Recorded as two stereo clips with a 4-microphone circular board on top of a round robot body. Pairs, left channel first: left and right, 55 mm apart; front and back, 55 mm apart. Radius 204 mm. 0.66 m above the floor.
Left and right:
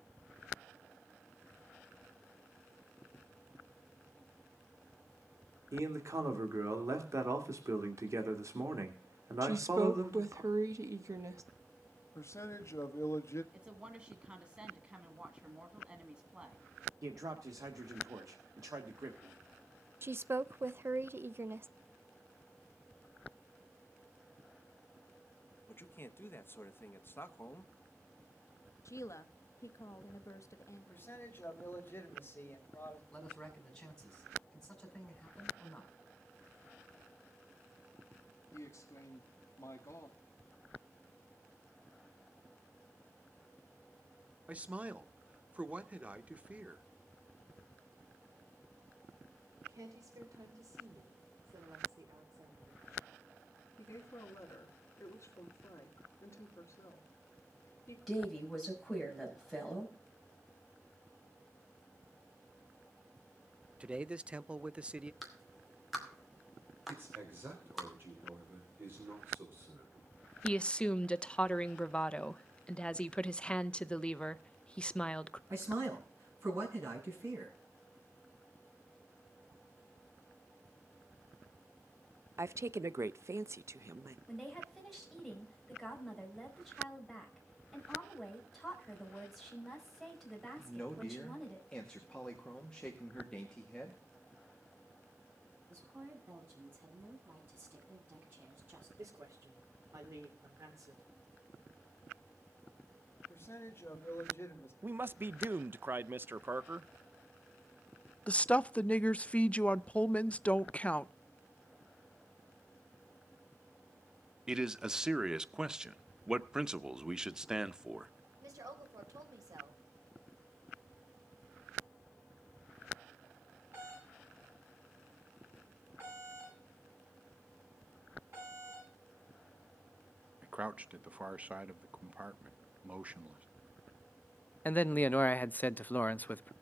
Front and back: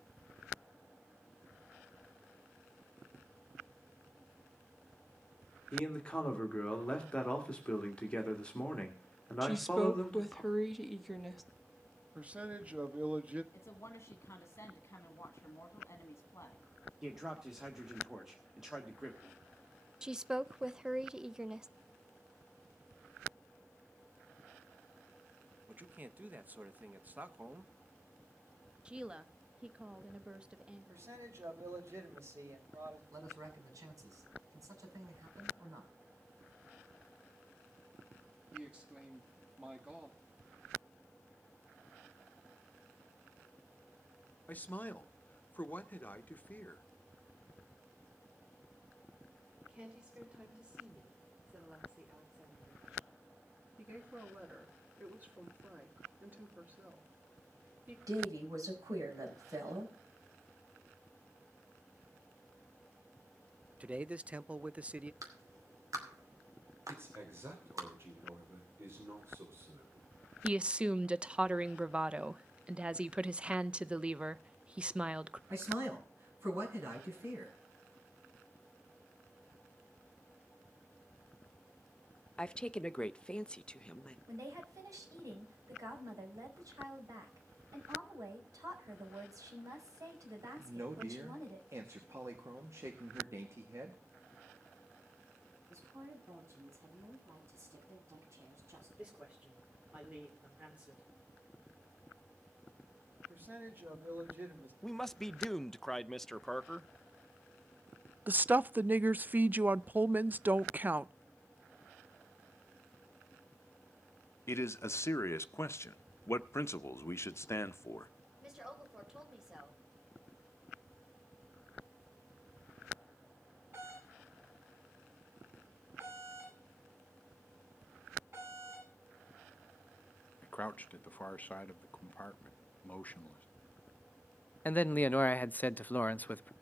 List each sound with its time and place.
5.7 s a man speaking: 70° right, 2.5 m
9.4 s a woman speaking: 90° right, 1.5 m
12.2 s a man speaking: 115° left, 1.5 m
13.5 s a woman speaking: 25° right, 1.6 m
17.0 s a man speaking: 95° right, 1.6 m
20.0 s a woman speaking: 105° right, 0.7 m
25.7 s a man speaking: 130° left, 1.3 m
28.9 s a woman speaking: 110° left, 1.1 m
30.9 s a man speaking: 145° left, 3 m
33.1 s a man speaking: 170° left, 5 m
38.5 s a man speaking: 110° left, 1.8 m
44.5 s a man speaking: 40° right, 1.4 m
49.7 s a woman speaking: 105° right, 3 m
53.8 s a woman speaking: 125° left, 2.5 m
58.1 s a woman speaking: straight behind, 5 m
63.8 s a man speaking: 140° right, 0.6 m
65.2 s a clap: 175° right, 2.5 m
66.9 s a man speaking: 140° right, 3.5 m
70.4 s a woman speaking: 135° left, 0.8 m
75.5 s a man speaking: 135° right, 6.5 m
82.4 s a woman speaking: 70° right, 0.7 m
84.3 s a woman speaking: straight behind, 5 m
90.6 s a man speaking: 165° left, 2 m
95.7 s a woman speaking: 145° right, 8 m
99.0 s a man speaking: 115° right, 2.5 m
103.3 s a man speaking: 135° left, 2.5 m
104.8 s a man speaking: 80° right, 0.7 m
108.3 s a woman speaking: 145° left, 0.6 m
114.5 s a man speaking: 15° right, 0.9 m
118.4 s a woman speaking: 95° right, 3.5 m
123.7 s a doorbell: 135° right, 10 m
130.4 s a man speaking: 40° right, 0.8 m
134.7 s a man speaking: 45° left, 0.6 m